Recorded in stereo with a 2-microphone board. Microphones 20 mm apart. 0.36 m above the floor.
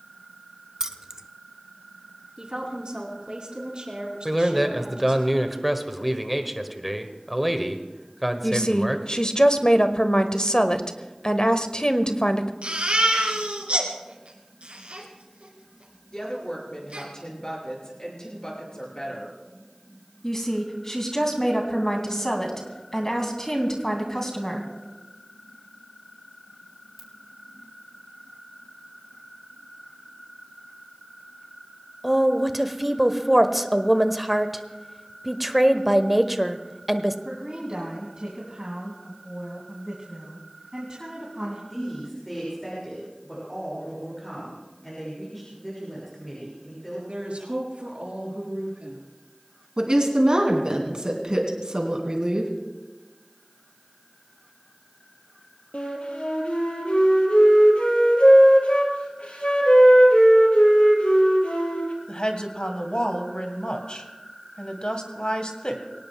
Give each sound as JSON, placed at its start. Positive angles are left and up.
{"t": 0.8, "sound": "keys jangling", "side_deg": -30, "distance_m": 0.8}
{"t": 2.4, "sound": "a woman speaking", "side_deg": -45, "distance_m": 4.5}
{"t": 4.2, "sound": "a man speaking", "side_deg": -5, "distance_m": 1.3}
{"t": 8.4, "sound": "a woman speaking", "side_deg": 40, "distance_m": 1.1}
{"t": 12.6, "sound": "a baby crying", "side_deg": -80, "distance_m": 3.5}
{"t": 16.1, "sound": "a woman speaking", "side_deg": 35, "distance_m": 6.0}
{"t": 20.2, "sound": "a woman speaking", "side_deg": 20, "distance_m": 3.0}
{"t": 27.0, "sound": "a ringtone", "side_deg": -5, "distance_m": 7.0}
{"t": 32.0, "sound": "a woman speaking", "side_deg": -5, "distance_m": 1.0}
{"t": 37.2, "sound": "a woman speaking", "side_deg": -45, "distance_m": 3.0}
{"t": 41.7, "sound": "a woman speaking", "side_deg": 5, "distance_m": 6.5}
{"t": 47.1, "sound": "a woman speaking", "side_deg": -75, "distance_m": 5.5}
{"t": 49.8, "sound": "a woman speaking", "side_deg": -40, "distance_m": 3.0}
{"t": 55.7, "sound": "a flute", "side_deg": 80, "distance_m": 3.0}
{"t": 62.1, "sound": "a woman speaking", "side_deg": 50, "distance_m": 2.0}